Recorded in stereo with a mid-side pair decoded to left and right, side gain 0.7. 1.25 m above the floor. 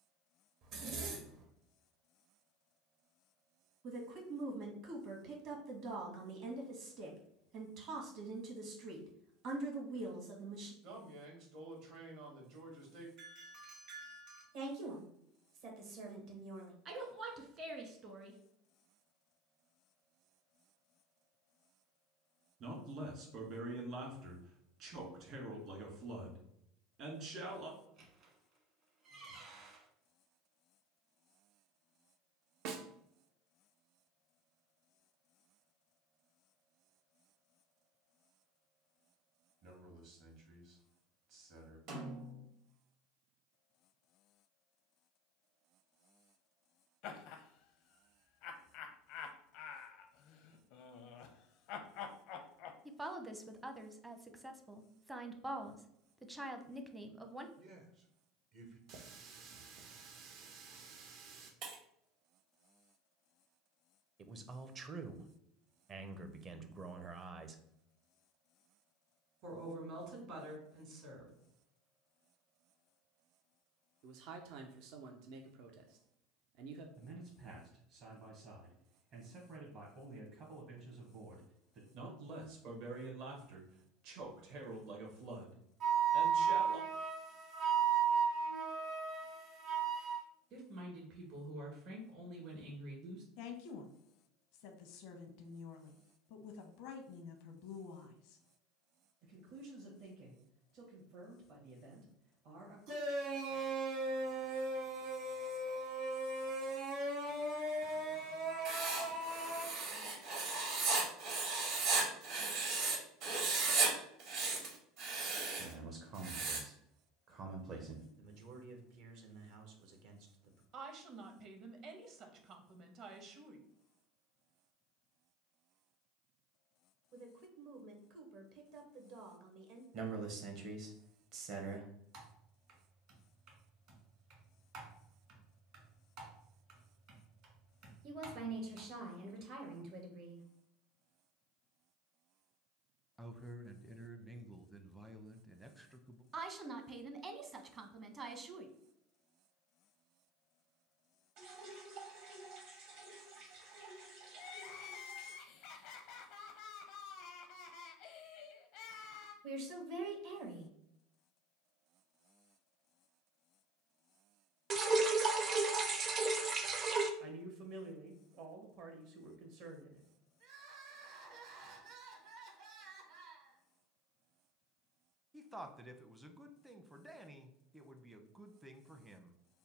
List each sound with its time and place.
0.6 s a zipper: 60° right, 1.1 m
3.8 s a woman speaking: 55° right, 1.5 m
10.8 s a man speaking: 65° right, 1.8 m
13.2 s a doorbell: 55° right, 1.8 m
14.5 s a woman speaking: 65° right, 1.4 m
16.9 s a woman speaking: 40° right, 1.2 m
22.6 s a man speaking: 50° right, 1.7 m
27.8 s a squeak: 45° right, 1.3 m
32.6 s a snare drum: 65° right, 0.6 m
39.6 s a man speaking: 60° right, 1.7 m
41.9 s a snare drum: 65° right, 1.7 m
47.0 s laughter: 65° left, 0.6 m
52.9 s a woman speaking: 10° right, 0.6 m
57.6 s a man speaking: 60° right, 0.9 m
58.9 s a running tap: 60° right, 0.7 m
61.6 s breaking glass: 65° right, 1.5 m
64.2 s a man speaking: 30° right, 0.6 m
69.4 s a woman speaking: 55° right, 1.9 m
74.0 s a man speaking: 65° right, 0.6 m
77.0 s a man speaking: 50° right, 1.2 m
81.9 s a man speaking: 65° right, 1.3 m
85.8 s a flute: 50° right, 1.3 m
90.5 s a woman speaking: 55° right, 1.9 m
93.4 s a woman speaking: 70° left, 0.7 m
99.2 s a man speaking: 60° right, 1.4 m
102.9 s a shout: 55° right, 2 m
108.7 s writing: 65° right, 1.7 m
115.6 s a man speaking: 45° right, 0.7 m
118.2 s a man speaking: 70° right, 1.0 m
120.7 s a woman speaking: 50° right, 1.0 m
127.1 s a woman speaking: 60° right, 1.1 m
129.9 s a man speaking: 55° right, 1.2 m
132.1 s typing on a keyboard: 55° right, 2.0 m
138.0 s a woman speaking: 50° right, 1.9 m
143.2 s a man speaking: 5° right, 0.6 m
146.3 s a woman speaking: 30° right, 0.8 m
151.4 s dripping: 65° right, 2 m
154.3 s crying: 65° left, 0.6 m
159.4 s a woman speaking: 70° right, 1.6 m
164.7 s dripping: 35° right, 0.6 m
167.2 s a man speaking: 60° right, 1.1 m
170.4 s crying: 60° right, 1.0 m
175.3 s a man speaking: 10° right, 0.6 m